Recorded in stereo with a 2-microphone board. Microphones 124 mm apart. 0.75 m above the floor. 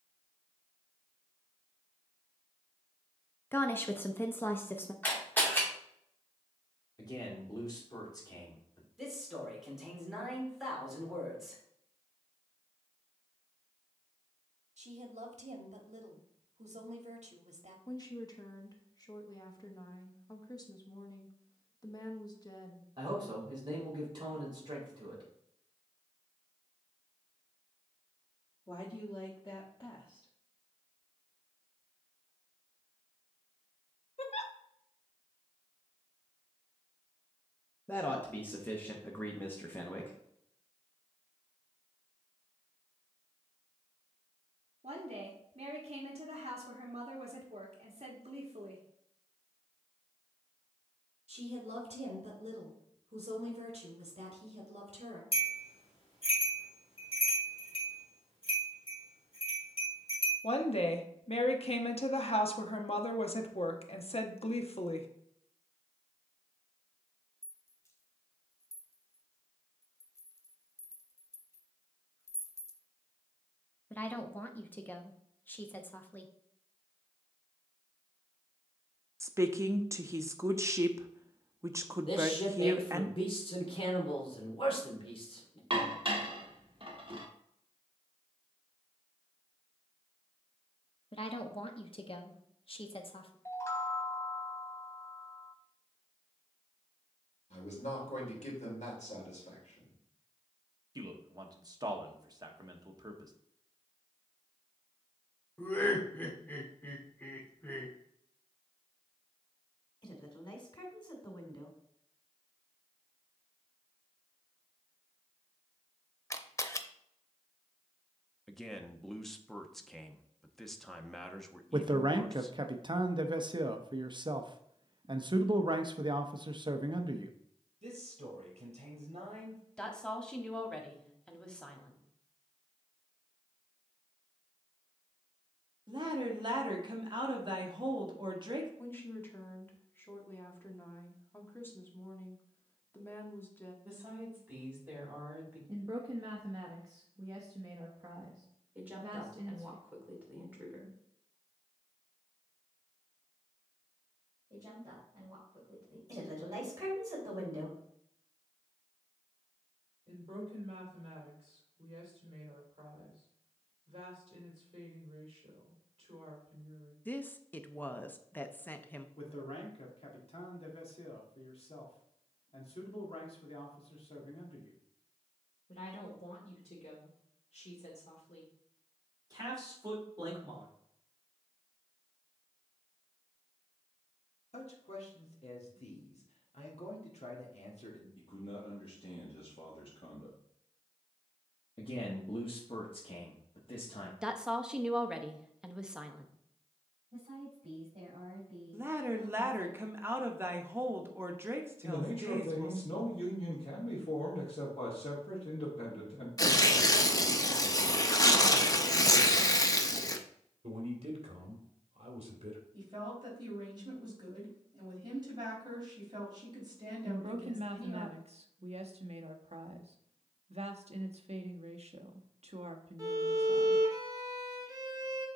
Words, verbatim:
Garnish with some thin slices of smoke. Again, blue spurts came. This story contains nine thousand words. She had loved him but little, whose only virtue was that. When she returned, shortly after nine, on Christmas morning, the man was dead. I hope so. His name will give tone and strength to it. Why do you like that best? That ought to be sufficient, agreed Mister Fenwick. One day, Mary came into the house where her mother was at work and said gleefully, she had loved him but little, whose only virtue was that he had loved her. One day, Mary came into the house where her mother was at work and said gleefully, but I don't want you to go, she said softly. Speaking to his good ship, which could this both ship hear and for beasts and cannibals, and worse than beasts. But I don't want you to go, she said softly. I was not going to give them that satisfaction. Hewell wanted Stalin for sacramental purposes. It had little lace curtains at the window. Again, blue spurts came, but this time matters were with the rank worse. Of Capitaine de Vaisseau for yourself, and suitable ranks for the officers serving under you. This story contains nine... That's all she knew already, and was silent. Ladder, ladder, come out of thy hold, or Drake... When she returned, shortly after nine, on Christmas morning, the man was dead. Besides these, there are the... In broken mathematics, we estimate our prize. They jumped up and walked quickly to the intruder. They jumped up and walked quickly to the intruder. It had little lace curtains at the window. In broken mathematics, we estimate our prize, vast in its fading ratio to our penury. This it was that sent him with the rank of Capitaine de Vaisseau for yourself, and suitable ranks for the officers serving under you. But I don't want you to go, she said softly. Calf's foot blank model. Such questions as these, I am going to try to answer in... He could not understand his father's conduct. Again, blue spurts came, but this time... That's all she knew already, and was silent. Besides these, there are the... Ladder, ladder, come out of thy hold, or Drake's tale. In the nature of things, no union can be formed except by separate, independent, and... But when he did come, I was a bit... He felt that the arrangement was good, and with him to back her, she felt she could stand out. In broken mathematics, we estimate our prize, vast in its fading ratio to our penury side.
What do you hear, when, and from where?
3.5 s a woman speaking: 20° left (ahead or behind), 0.6 m
5.0 s a camera shutter: 15° left (ahead or behind), 2.5 m
7.0 s a man speaking: 30° left (ahead or behind), 2.5 m
9.0 s a man speaking: 5° right (ahead or behind), 3 m
14.8 s a woman speaking: 65° right (ahead or behind), 1.4 m
17.9 s a woman speaking: 35° left (ahead or behind), 1.1 m
23.0 s a man speaking: 35° right (ahead or behind), 4 m
28.7 s a woman speaking: 30° left (ahead or behind), 1.3 m
34.2 s a giggle: 60° left (ahead or behind), 0.8 m
37.9 s a man speaking: 15° left (ahead or behind), 0.9 m
44.8 s a woman speaking: 55° right (ahead or behind), 1.3 m
51.3 s a woman speaking: 60° right (ahead or behind), 3.5 m
55.3 s a bell: 50° left (ahead or behind), 2.5 m
60.4 s a woman speaking: 55° left (ahead or behind), 0.9 m
67.4 s a rattle: 25° left (ahead or behind), 0.7 m
73.9 s a woman speaking: 15° left (ahead or behind), 0.8 m
79.2 s a woman speaking: 25° right (ahead or behind), 0.6 m
82.1 s a man speaking: 45° left (ahead or behind), 1.8 m
85.7 s dishes clattering: 45° right (ahead or behind), 1.0 m
91.1 s a woman speaking: 50° left (ahead or behind), 0.9 m
93.5 s a chime: 25° left (ahead or behind), 0.5 m
97.5 s a man speaking: 70° left (ahead or behind), 2.5 m
101.0 s a man speaking: 30° right (ahead or behind), 1.0 m
105.6 s laughter: 15° left (ahead or behind), 1.6 m
110.0 s a woman speaking: 40° left (ahead or behind), 2 m
116.3 s a camera shutter: 25° left (ahead or behind), 0.6 m
118.5 s a man speaking: centre (ahead or behind), 0.8 m
121.7 s a man speaking: 40° right (ahead or behind), 0.5 m
127.8 s a man speaking: 65° right (ahead or behind), 3.5 m
129.8 s a woman speaking: 5° left (ahead or behind), 1.3 m
135.9 s a woman speaking: 35° right (ahead or behind), 1.5 m
138.8 s a woman speaking: 15° left (ahead or behind), 1.2 m
143.8 s a woman speaking: 15° right (ahead or behind), 4 m
145.7 s a woman speaking: 30° right (ahead or behind), 1.0 m
148.8 s a woman speaking: 15° right (ahead or behind), 2.5 m
154.5 s a woman speaking: 25° right (ahead or behind), 3.5 m
156.1 s a woman speaking: 30° right (ahead or behind), 3.5 m
160.1 s a woman speaking: 50° right (ahead or behind), 3 m
167.1 s a woman speaking: 15° left (ahead or behind), 0.5 m
169.2 s a man speaking: 50° left (ahead or behind), 1.9 m
175.7 s a woman speaking: 70° left (ahead or behind), 1.9 m
179.3 s a man speaking: 30° right (ahead or behind), 3 m
184.5 s a man speaking: 60° left (ahead or behind), 1.6 m
188.2 s a man speaking: 45° left (ahead or behind), 1.5 m
191.8 s a man speaking: 45° left (ahead or behind), 1.0 m
194.2 s a woman speaking: 5° right (ahead or behind), 0.7 m
197.1 s a woman speaking: 55° right (ahead or behind), 3.5 m
198.7 s a woman speaking: 20° right (ahead or behind), 0.9 m
201.8 s a man speaking: 50° left (ahead or behind), 1.8 m
206.4 s tearing paper: 30° left (ahead or behind), 0.6 m
210.6 s a man speaking: 60° right (ahead or behind), 2 m
212.7 s a woman speaking: 35° right (ahead or behind), 3.5 m
217.0 s a woman speaking: 60° right (ahead or behind), 0.8 m
223.0 s a violin: 30° right (ahead or behind), 0.9 m